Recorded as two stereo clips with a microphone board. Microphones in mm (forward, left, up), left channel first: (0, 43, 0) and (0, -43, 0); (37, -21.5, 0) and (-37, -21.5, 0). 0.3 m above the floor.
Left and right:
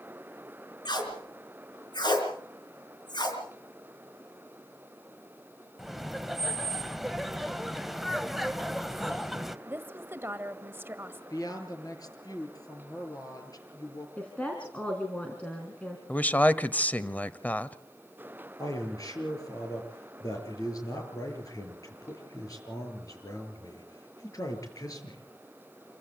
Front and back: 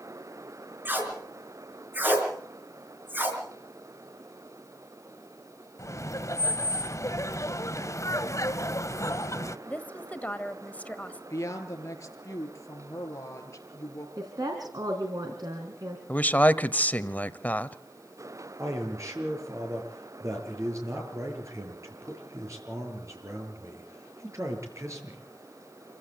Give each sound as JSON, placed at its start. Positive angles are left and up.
{"t": 0.8, "sound": "tape being pulled", "azimuth_deg": 120, "distance_m": 4.5}
{"t": 5.8, "sound": "laughter", "azimuth_deg": -5, "distance_m": 1.2}
{"t": 9.7, "sound": "a woman speaking", "azimuth_deg": -50, "distance_m": 1.4}
{"t": 11.3, "sound": "a woman speaking", "azimuth_deg": 45, "distance_m": 5.0}
{"t": 14.2, "sound": "a woman speaking", "azimuth_deg": 165, "distance_m": 3.5}
{"t": 16.1, "sound": "a woman speaking", "azimuth_deg": 40, "distance_m": 0.9}
{"t": 18.6, "sound": "a man speaking", "azimuth_deg": 135, "distance_m": 7.0}